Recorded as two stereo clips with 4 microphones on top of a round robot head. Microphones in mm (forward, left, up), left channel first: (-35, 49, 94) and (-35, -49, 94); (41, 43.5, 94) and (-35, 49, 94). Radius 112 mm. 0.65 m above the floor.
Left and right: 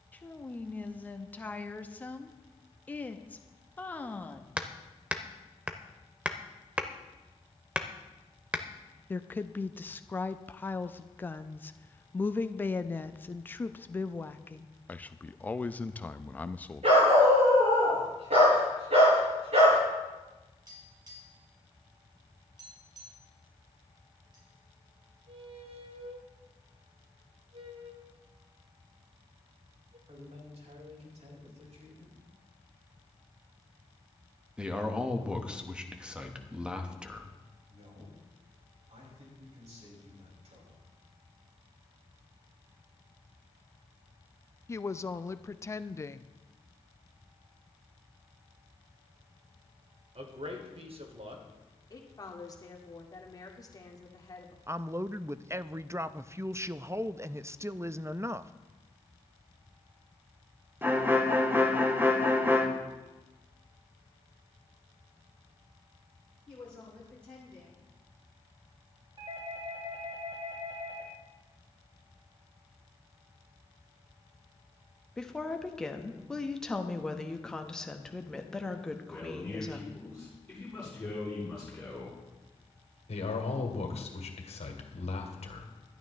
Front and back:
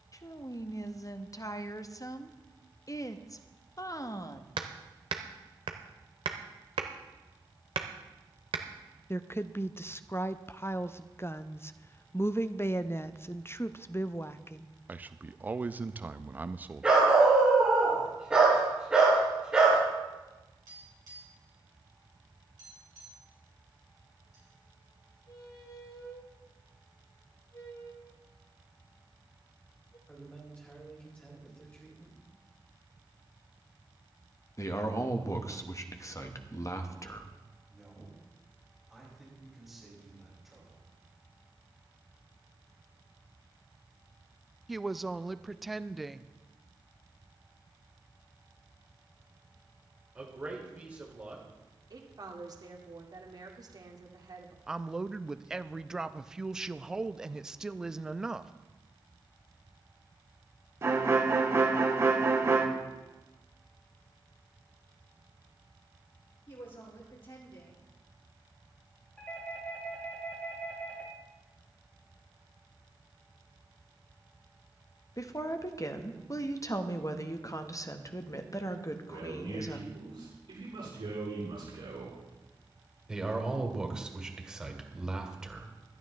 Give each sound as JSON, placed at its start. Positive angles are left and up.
{"t": 0.1, "sound": "a woman speaking", "azimuth_deg": 20, "distance_m": 0.9}
{"t": 4.6, "sound": "hammering", "azimuth_deg": -170, "distance_m": 0.6}
{"t": 9.1, "sound": "a woman speaking", "azimuth_deg": 35, "distance_m": 0.6}
{"t": 14.9, "sound": "a man speaking", "azimuth_deg": 140, "distance_m": 0.6}
{"t": 16.8, "sound": "a dog barking", "azimuth_deg": -105, "distance_m": 7.0}
{"t": 20.7, "sound": "tapping", "azimuth_deg": -140, "distance_m": 5.0}
{"t": 25.3, "sound": "a squeak", "azimuth_deg": -60, "distance_m": 1.2}
{"t": 30.1, "sound": "a man speaking", "azimuth_deg": -80, "distance_m": 4.5}
{"t": 34.6, "sound": "a man speaking", "azimuth_deg": -15, "distance_m": 1.2}
{"t": 37.7, "sound": "a man speaking", "azimuth_deg": -95, "distance_m": 5.0}
{"t": 44.7, "sound": "a woman speaking", "azimuth_deg": 90, "distance_m": 0.6}
{"t": 50.1, "sound": "a man speaking", "azimuth_deg": -110, "distance_m": 2.5}
{"t": 51.9, "sound": "a woman speaking", "azimuth_deg": 140, "distance_m": 1.8}
{"t": 54.7, "sound": "a man speaking", "azimuth_deg": -110, "distance_m": 0.5}
{"t": 60.8, "sound": "a violin", "azimuth_deg": -150, "distance_m": 1.5}
{"t": 66.5, "sound": "a woman speaking", "azimuth_deg": 10, "distance_m": 3.0}
{"t": 69.2, "sound": "a doorbell", "azimuth_deg": -70, "distance_m": 3.0}
{"t": 75.2, "sound": "a woman speaking", "azimuth_deg": 10, "distance_m": 1.1}
{"t": 79.0, "sound": "a man speaking", "azimuth_deg": 170, "distance_m": 6.5}
{"t": 83.1, "sound": "a man speaking", "azimuth_deg": 95, "distance_m": 2.0}